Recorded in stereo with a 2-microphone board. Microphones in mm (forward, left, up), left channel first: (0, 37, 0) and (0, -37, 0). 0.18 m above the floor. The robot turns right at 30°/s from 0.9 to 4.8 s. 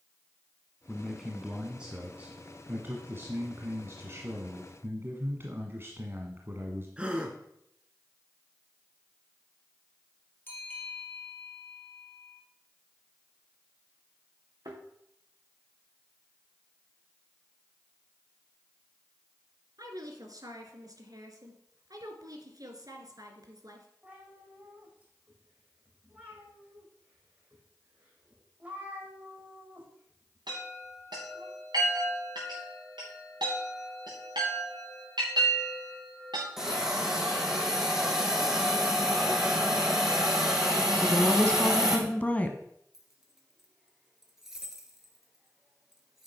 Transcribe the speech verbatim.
When making blind sets, I took the same pains to show and get him to understand what I was doing. I really feel sorry for Mister Harrison. I don't believe he feels satisfied with his life. The world is all bright and bright.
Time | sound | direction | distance
0.9 | a man speaking | 175° left | 1.4 m
7.0 | a gasp | 15° right (ahead or behind) | 1.8 m
10.5 | a bell | 25° left (ahead or behind) | 2.5 m
14.7 | a thud | 65° right (ahead or behind) | 4 m
19.8 | a woman speaking | 60° right (ahead or behind) | 2 m
24.0 | a cat meowing | 20° right (ahead or behind) | 4.5 m
30.5 | a chime | 85° right | 6 m
36.6 | a hiss | 5° right (ahead or behind) | 2.5 m
41.0 | a woman speaking | 20° left (ahead or behind) | 1.0 m
42.9 | keys jangling | 5° right (ahead or behind) | 2 m